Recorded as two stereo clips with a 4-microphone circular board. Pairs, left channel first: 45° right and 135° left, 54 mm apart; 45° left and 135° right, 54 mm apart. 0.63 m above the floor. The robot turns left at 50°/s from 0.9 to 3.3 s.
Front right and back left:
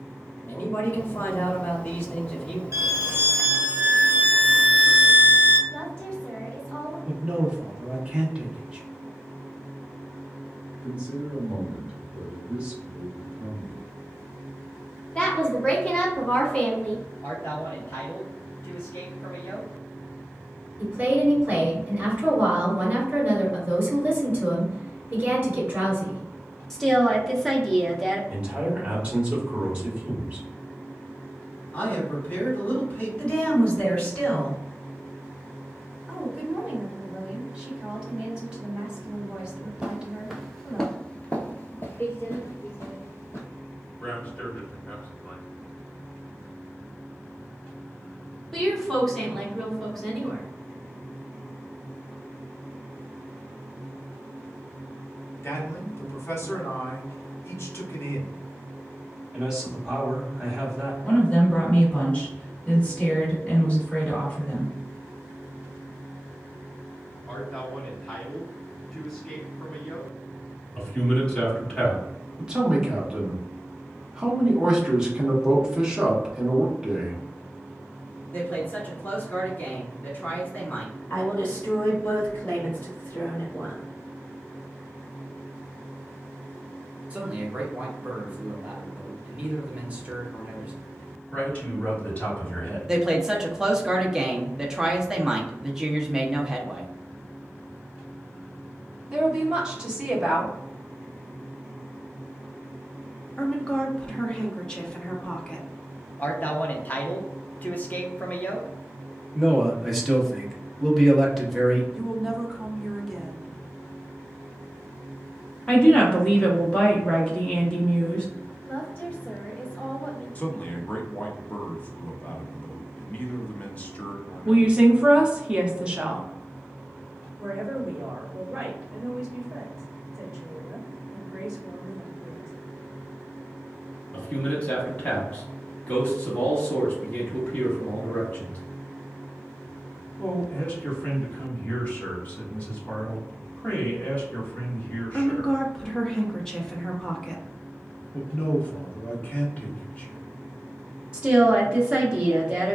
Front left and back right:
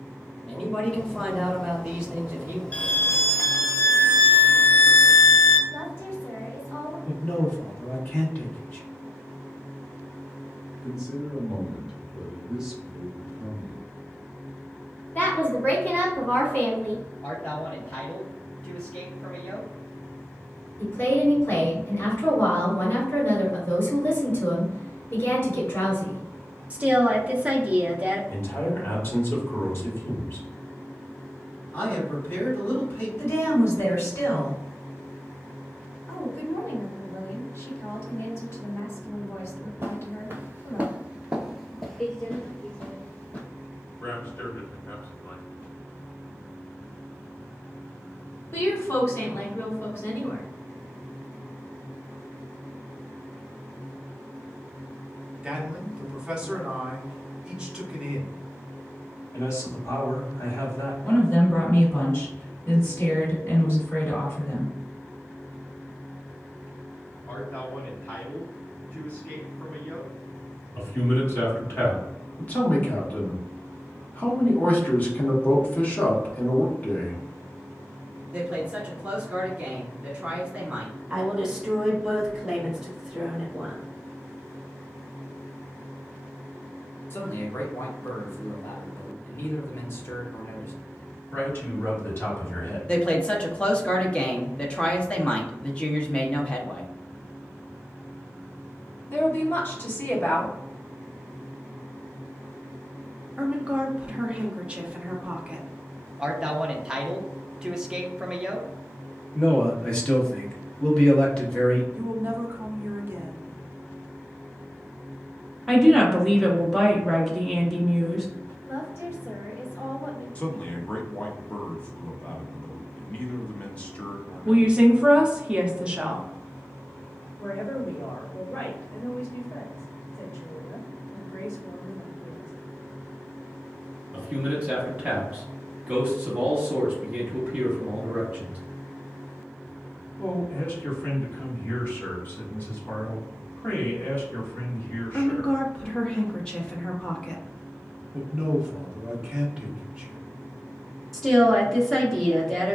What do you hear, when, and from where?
0.5 s a man speaking: 15° right, 0.7 m; by 2.6 s 105° right, 0.7 m
2.7 s a violin: 110° left, 0.5 m; by 5.6 s 80° left, 0.5 m
5.7 s a woman speaking: 15° left, 1.8 m
7.1 s a man speaking: 65° left, 0.6 m
10.8 s a man speaking: 160° left, 0.9 m
15.2 s a woman speaking: 15° left, 1.4 m
17.2 s a man speaking: 5° right, 0.8 m
20.8 s a woman speaking: 85° left, 1.6 m
26.7 s a woman speaking: 120° right, 0.6 m
28.3 s a man speaking: 70° left, 1.2 m
31.7 s a man speaking: 5° left, 1.7 m
33.2 s a woman speaking: 15° left, 1.7 m
36.1 s a woman speaking: 65° left, 1.4 m
39.8 s footsteps: 155° right, 0.9 m; by 43.5 s 15° right, 1.4 m
44.0 s a man speaking: 10° left, 1.5 m
48.5 s a woman speaking: 40° left, 1.3 m
55.4 s a man speaking: 60° right, 1.2 m
59.3 s a man speaking: 55° left, 1.4 m
61.0 s a woman speaking: 15° left, 1.9 m
67.2 s a man speaking: 40° left, 1.4 m
70.8 s a man speaking: 30° left, 1.6 m
72.4 s a man speaking: 70° left, 0.9 m
78.3 s a woman speaking: 70° right, 1.4 m
81.1 s a woman speaking: 65° right, 1.2 m
87.1 s a man speaking: 75° left, 0.9 m
91.3 s a man speaking: 10° left, 1.8 m
92.9 s a woman speaking: 70° left, 0.6 m
99.1 s a woman speaking: 70° left, 1.0 m
103.4 s a woman speaking: 95° right, 0.6 m
106.2 s a man speaking: 65° right, 0.6 m
109.3 s a man speaking: 45° left, 0.7 m
111.9 s a woman speaking: 135° right, 0.6 m
115.7 s a woman speaking: 30° right, 0.9 m
118.7 s a woman speaking: 15° left, 1.4 m
120.3 s a man speaking: 5° right, 0.6 m
124.5 s a woman speaking: straight behind, 0.6 m
127.4 s a woman speaking: 65° left, 1.2 m
134.1 s a man speaking: 90° right, 1.0 m
140.2 s a man speaking: 5° left, 1.3 m
145.1 s a woman speaking: 10° left, 0.6 m
148.1 s a man speaking: 70° right, 0.7 m
151.1 s a woman speaking: 125° left, 0.7 m